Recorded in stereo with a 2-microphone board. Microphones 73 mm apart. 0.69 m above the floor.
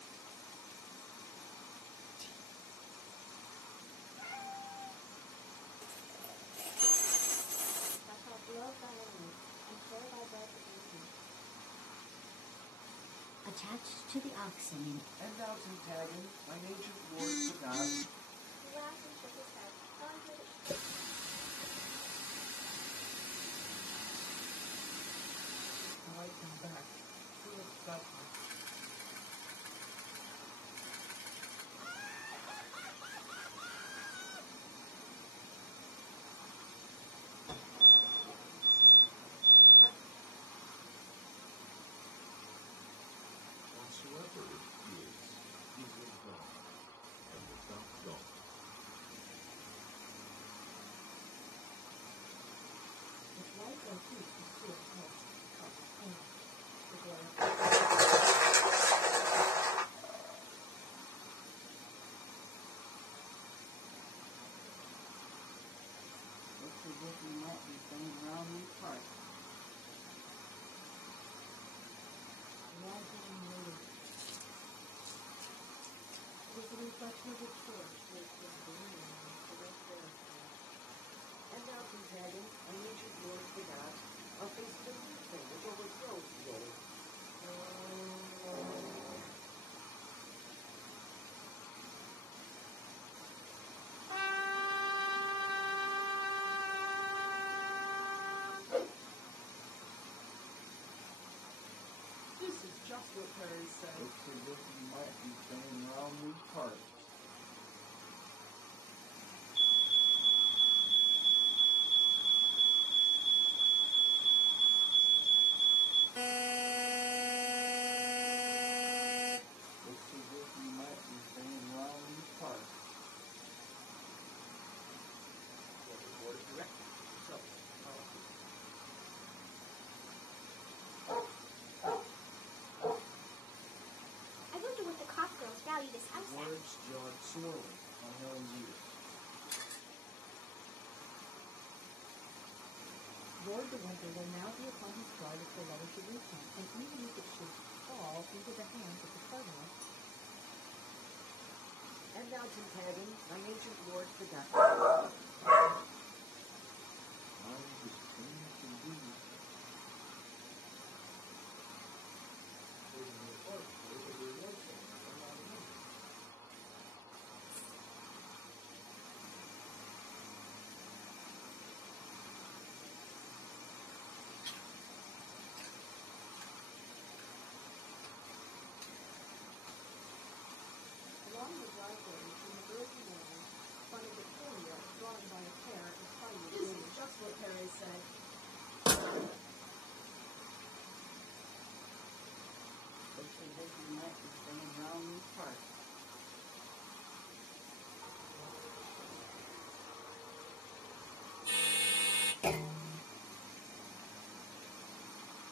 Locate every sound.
2.2 s whispering: centre (ahead or behind), 0.8 m
4.2 s a cat meowing: 60° left (ahead or behind), 1.0 m
5.8 s a dropped coin: 20° right (ahead or behind), 0.6 m
8.1 s a woman speaking: 35° left (ahead or behind), 1.3 m
13.4 s a woman speaking: 15° right (ahead or behind), 0.6 m
15.2 s a man speaking: 35° right (ahead or behind), 1.0 m
17.2 s a phone buzzing: 5° left (ahead or behind), 0.5 m
18.6 s a woman speaking: 25° right (ahead or behind), 1.2 m
20.6 s a running tap: 20° right (ahead or behind), 0.5 m
26.1 s a man speaking: 35° left (ahead or behind), 1.3 m
28.3 s a camera shutter: 25° right (ahead or behind), 1.2 m
31.8 s laughter: 5° left (ahead or behind), 0.7 m
37.5 s a fire alarm: 15° left (ahead or behind), 1.5 m
43.7 s a man speaking: 45° right (ahead or behind), 0.6 m
47.2 s an explosion: 50° left (ahead or behind), 1.3 m
53.4 s a woman speaking: 15° left (ahead or behind), 1.2 m
57.4 s crushing: 40° right (ahead or behind), 0.6 m
60.0 s a bird: 20° left (ahead or behind), 0.6 m
66.6 s a man speaking: 30° left (ahead or behind), 1.6 m
72.7 s a woman speaking: 15° right (ahead or behind), 0.6 m
74.0 s chewing: 35° right (ahead or behind), 0.5 m
76.5 s a woman speaking: 5° right (ahead or behind), 1.1 m
81.5 s a man speaking: 10° right (ahead or behind), 1.2 m
87.4 s a squeak: 35° right (ahead or behind), 0.7 m
94.1 s a trumpet: 75° right (ahead or behind), 0.6 m
98.7 s a whoosh: 15° left (ahead or behind), 0.9 m
102.4 s a woman speaking: 25° right (ahead or behind), 1.3 m
104.0 s a man speaking: 50° left (ahead or behind), 1.0 m
109.5 s a fire alarm: centre (ahead or behind), 1.5 m
116.2 s a buzzer: 20° right (ahead or behind), 1.0 m
119.8 s a man speaking: 30° left (ahead or behind), 1.2 m
125.8 s a man speaking: 30° right (ahead or behind), 0.8 m
131.1 s a dog barking: 50° left (ahead or behind), 1.1 m
134.5 s a woman speaking: 15° right (ahead or behind), 0.8 m
136.1 s a man speaking: 5° right (ahead or behind), 0.5 m
139.5 s a camera shutter: 55° left (ahead or behind), 1.0 m
143.4 s a woman speaking: 30° right (ahead or behind), 0.7 m
149.8 s a clink: 65° left (ahead or behind), 0.9 m
152.1 s a man speaking: 35° right (ahead or behind), 0.7 m
154.5 s a shout: 35° right (ahead or behind), 0.6 m
157.4 s a man speaking: 40° right (ahead or behind), 0.9 m
162.9 s a man speaking: 30° left (ahead or behind), 1.5 m
167.5 s a dropped coin: 40° left (ahead or behind), 0.8 m
174.4 s chewing: 30° left (ahead or behind), 1.6 m
181.3 s a woman speaking: 10° right (ahead or behind), 0.9 m
186.5 s a woman speaking: 45° left (ahead or behind), 0.8 m
188.9 s a gunshot: 75° right (ahead or behind), 0.6 m
193.1 s a man speaking: 15° left (ahead or behind), 0.8 m
198.0 s a bell: 55° right (ahead or behind), 0.5 m
202.4 s a clunk: 15° left (ahead or behind), 0.6 m